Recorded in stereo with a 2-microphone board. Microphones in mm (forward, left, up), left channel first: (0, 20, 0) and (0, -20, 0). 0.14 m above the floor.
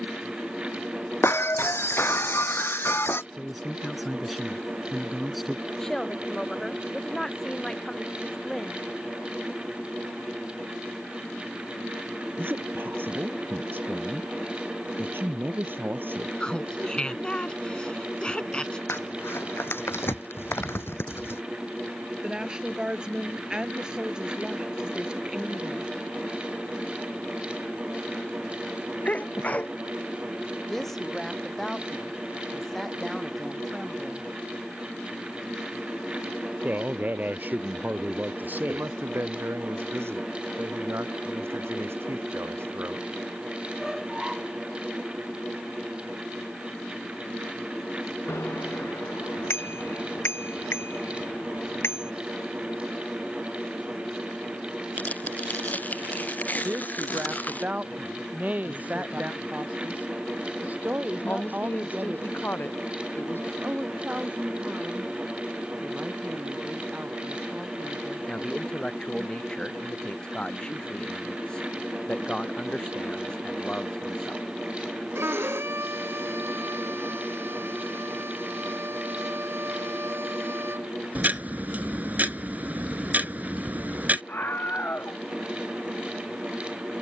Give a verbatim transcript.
So we sneak outside the shed, and the dog stood... Chill that came over her. It did not seem like coming from its limb. Is it possible, he exclaimed, that you never saw a snake? Oh, man, that... that that's... The National Guardsmen and the soldiers laughed as they took aim at him. This he wrapped about me and sat down again, trembling. Well, that I shouldn't hardly like to say. It must have been during his visit that he knocked Mister Jimmy's teeth down his throat. This he wrapped about him. Nay, sat down the hostage. The story is not almost together. He caught it. It was oh a thousand times. The right hand went out and across. Now the intellectual nature imitates God chiefly in this, that God understands and loves himself.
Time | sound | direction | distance
1.2 | breaking glass | 75° left (ahead or behind) | ?
3.3 | a man speaking | centre (ahead or behind) | ?
5.7 | a woman speaking | 10° left (ahead or behind) | ?
12.4 | a man speaking | 60° right (ahead or behind) | ?
16.4 | laughter | 25° left (ahead or behind) | ?
18.9 | crumpling | 75° left (ahead or behind) | ?
22.2 | a woman speaking | 20° right (ahead or behind) | ?
29.1 | a sneeze | 40° left (ahead or behind) | ?
30.7 | a woman speaking | 10° left (ahead or behind) | ?
36.6 | a man speaking | 50° right (ahead or behind) | ?
38.7 | a man speaking | 80° right | ?
43.8 | a squeak | 15° right (ahead or behind) | ?
48.3 | a bicycle bell | 80° left | ?
55.0 | tearing paper | 45° left (ahead or behind) | ?
56.6 | a woman speaking | 40° right (ahead or behind) | ?
58.3 | a woman speaking | 40° right (ahead or behind) | ?
61.3 | a woman speaking | 50° left (ahead or behind) | ?
63.6 | a woman speaking | 35° right (ahead or behind) | ?
68.3 | a man speaking | 25° left (ahead or behind) | ?
75.2 | a violin | 85° right | ?
81.2 | ticking | 45° right (ahead or behind) | ?
84.3 | a scream | 60° left (ahead or behind) | ?